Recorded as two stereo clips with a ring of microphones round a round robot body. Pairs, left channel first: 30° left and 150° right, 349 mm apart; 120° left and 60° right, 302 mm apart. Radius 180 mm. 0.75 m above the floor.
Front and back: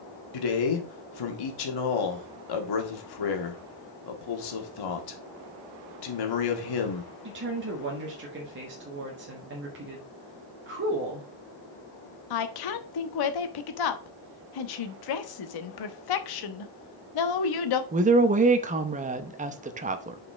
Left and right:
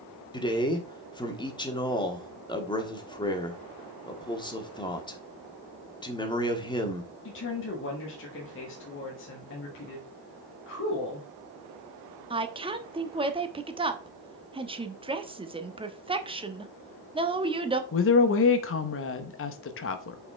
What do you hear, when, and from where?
0.3 s a man speaking: 45° left, 1.5 m
7.2 s a woman speaking: 160° left, 1.5 m
12.3 s a woman speaking: 15° left, 1.0 m
17.9 s a woman speaking: 150° left, 0.7 m